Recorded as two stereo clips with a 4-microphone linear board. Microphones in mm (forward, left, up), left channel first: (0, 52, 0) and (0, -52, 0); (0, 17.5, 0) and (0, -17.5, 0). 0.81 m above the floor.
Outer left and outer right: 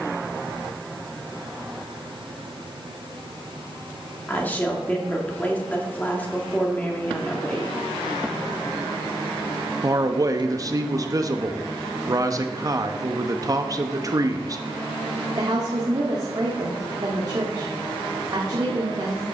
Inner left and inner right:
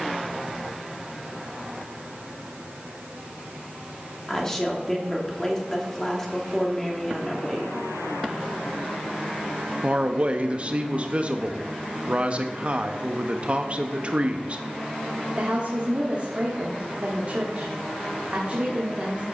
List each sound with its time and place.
4.3 s a woman speaking: 15° left (ahead or behind), 1.9 m
9.8 s a man speaking: 35° right (ahead or behind), 0.7 m
15.4 s a woman speaking: 45° right (ahead or behind), 1.6 m